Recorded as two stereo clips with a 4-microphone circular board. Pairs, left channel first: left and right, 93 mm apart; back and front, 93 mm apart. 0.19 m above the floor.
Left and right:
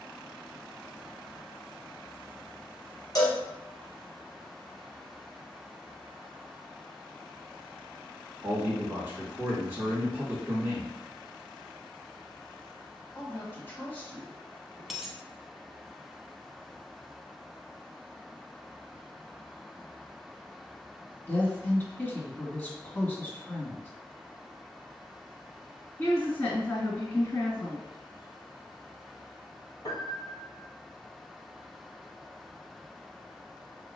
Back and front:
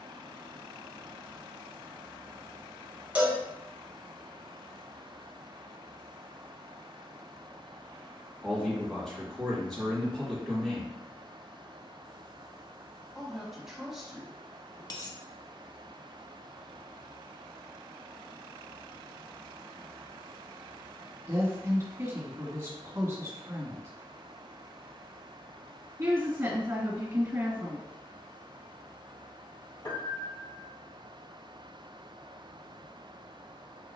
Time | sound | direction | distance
3.1 | a cowbell | 65° left | 0.7 m
8.4 | a man speaking | 100° right | 1.5 m
13.2 | a woman speaking | 80° left | 1.0 m
14.9 | a dropped coin | straight behind | 0.5 m
21.3 | a woman speaking | 35° left | 1.9 m
26.0 | a woman speaking | 40° left | 1.9 m
29.9 | a piano | 135° left | 0.8 m